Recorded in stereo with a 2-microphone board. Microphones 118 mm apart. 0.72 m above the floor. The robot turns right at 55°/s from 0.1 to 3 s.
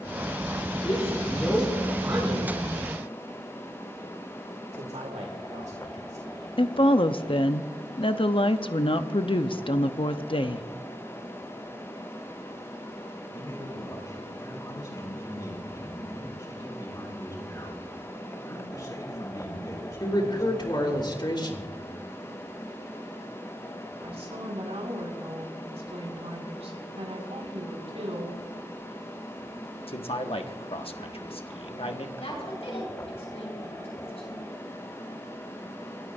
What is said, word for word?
也许有反应。 It follows, then, that the lights were not produced on the fourth day. To recur to our illustration. I saw him an hour ago stealing fires, and I thought he were killed. Since I like cross-country skiing, I think that's what they explained.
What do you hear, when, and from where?
0.8 s a woman speaking: 130° left, 7 m; by 2.5 s 135° right, 7 m
4.7 s a man speaking: 70° right (ahead or behind), 1.9 m
6.6 s a woman speaking: 50° left (ahead or behind), 0.7 m
13.3 s a man speaking: 30° left (ahead or behind), 6 m
20.0 s a man speaking: 40° left (ahead or behind), 3.5 m
24.0 s a woman speaking: 60° right (ahead or behind), 5.5 m
29.9 s a man speaking: 55° left (ahead or behind), 1.2 m
32.2 s a woman speaking: 60° left (ahead or behind), 9 m